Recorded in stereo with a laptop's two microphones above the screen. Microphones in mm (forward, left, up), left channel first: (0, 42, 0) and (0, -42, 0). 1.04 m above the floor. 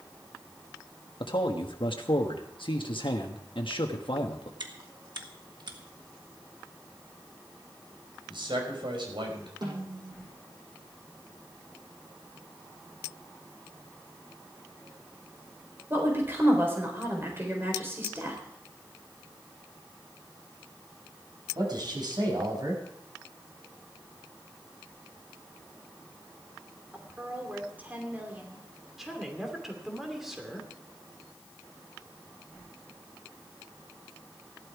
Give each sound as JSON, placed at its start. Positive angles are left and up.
{"t": 1.2, "sound": "a man speaking", "side_deg": 80, "distance_m": 1.2}
{"t": 4.6, "sound": "chewing", "side_deg": -60, "distance_m": 1.5}
{"t": 8.3, "sound": "a man speaking", "side_deg": -75, "distance_m": 5.0}
{"t": 9.6, "sound": "a snare drum", "side_deg": -60, "distance_m": 8.5}
{"t": 15.9, "sound": "a woman speaking", "side_deg": -30, "distance_m": 4.0}
{"t": 21.6, "sound": "a man speaking", "side_deg": -55, "distance_m": 6.0}
{"t": 26.9, "sound": "a woman speaking", "side_deg": -20, "distance_m": 2.5}
{"t": 29.0, "sound": "a woman speaking", "side_deg": -5, "distance_m": 2.5}